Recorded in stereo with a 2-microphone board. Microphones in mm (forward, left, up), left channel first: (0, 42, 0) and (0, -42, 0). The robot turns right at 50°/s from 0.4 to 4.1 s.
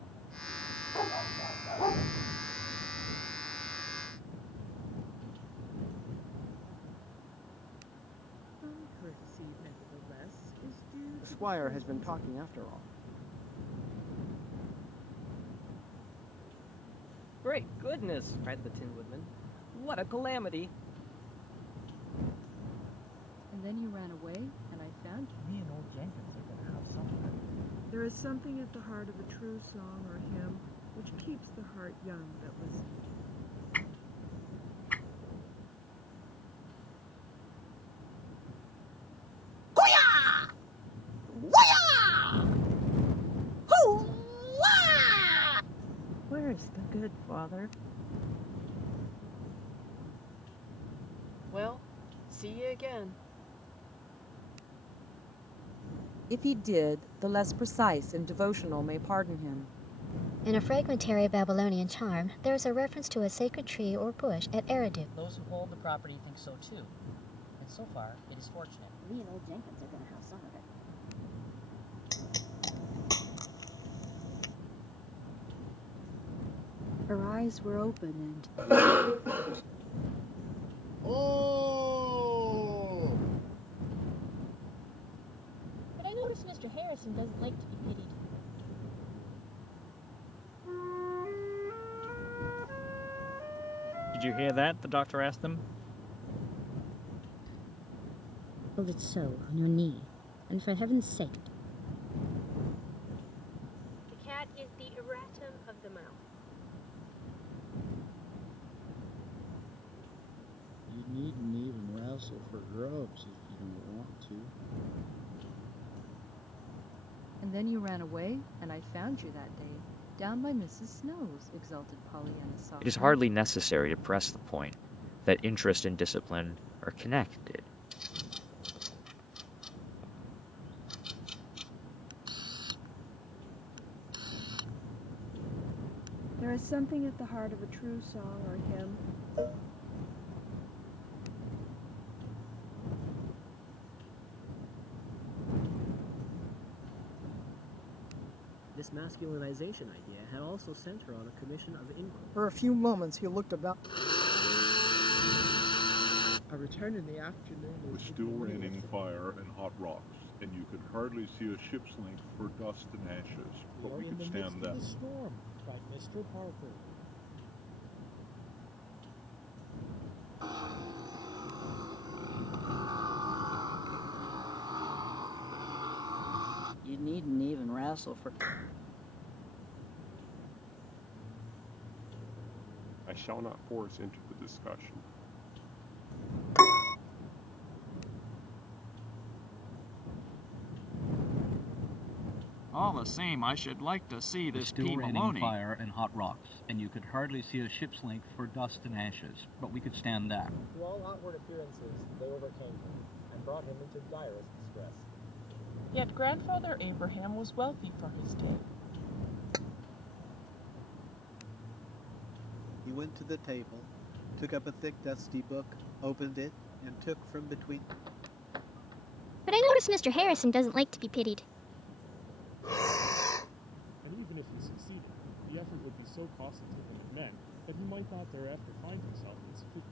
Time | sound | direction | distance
0.9 | a dog barking | 45° left | ?
8.6 | a woman speaking | 35° right (ahead or behind) | ?
11.2 | a man speaking | 25° right (ahead or behind) | ?
17.4 | a man speaking | 25° left (ahead or behind) | ?
23.5 | a woman speaking | 50° right (ahead or behind) | ?
25.4 | a woman speaking | 25° left (ahead or behind) | ?
27.9 | a woman speaking | 25° right (ahead or behind) | ?
33.7 | a whoosh | 20° left (ahead or behind) | ?
39.8 | a shout | 45° right (ahead or behind) | ?
46.3 | a woman speaking | 25° left (ahead or behind) | ?
51.5 | a woman speaking | 10° right (ahead or behind) | ?
56.3 | a woman speaking | 40° right (ahead or behind) | ?
60.5 | a woman speaking | centre (ahead or behind) | ?
65.2 | a man speaking | 65° left (ahead or behind) | ?
69.0 | a woman speaking | 30° right (ahead or behind) | ?
72.1 | a pop | 50° left (ahead or behind) | ?
77.1 | a woman speaking | centre (ahead or behind) | ?
78.6 | a cough | 25° right (ahead or behind) | ?
81.0 | a shout | 65° right (ahead or behind) | ?
86.0 | a woman speaking | 75° right (ahead or behind) | ?
90.7 | a flute | 35° right (ahead or behind) | ?
94.1 | a man speaking | 5° right (ahead or behind) | ?
97.5 | a door slam | 60° left (ahead or behind) | ?
98.8 | a woman speaking | 70° right (ahead or behind) | ?
104.1 | a woman speaking | 15° left (ahead or behind) | ?
110.9 | a man speaking | 75° right (ahead or behind) | ?
117.4 | a woman speaking | 40° right (ahead or behind) | ?
122.8 | a man speaking | 5° right (ahead or behind) | ?
127.9 | a bird | 10° right (ahead or behind) | ?
132.1 | a camera shutter | 65° right (ahead or behind) | ?
136.4 | a woman speaking | 25° right (ahead or behind) | ?
139.4 | a cowbell | 60° right (ahead or behind) | ?
148.8 | a man speaking | 35° right (ahead or behind) | ?
152.3 | a woman speaking | 35° right (ahead or behind) | ?
153.8 | a blender | 85° left | ?
156.5 | a woman speaking | 15° left (ahead or behind) | ?
157.9 | a man speaking | 25° right (ahead or behind) | ?
163.8 | a man speaking | 60° right (ahead or behind) | ?
170.4 | a zipper | 60° right (ahead or behind) | ?
176.8 | a man speaking | 15° left (ahead or behind) | ?
178.4 | a clap | 30° right (ahead or behind) | ?
183.1 | a man speaking | 30° right (ahead or behind) | ?
186.6 | a piano | 35° left (ahead or behind) | ?
192.7 | a man speaking | 10° left (ahead or behind) | ?
194.5 | a man speaking | 20° left (ahead or behind) | ?
200.7 | a man speaking | 75° left (ahead or behind) | ?
205.9 | a woman speaking | 75° left (ahead or behind) | ?
209.5 | tapping | 50° right (ahead or behind) | ?
212.8 | a man speaking | 40° right (ahead or behind) | ?
217.9 | a squeak | 60° right (ahead or behind) | ?
219.5 | a woman speaking | 5° right (ahead or behind) | ?
222.6 | breathing | 45° left (ahead or behind) | ?
224.0 | a man speaking | 65° right (ahead or behind) | ?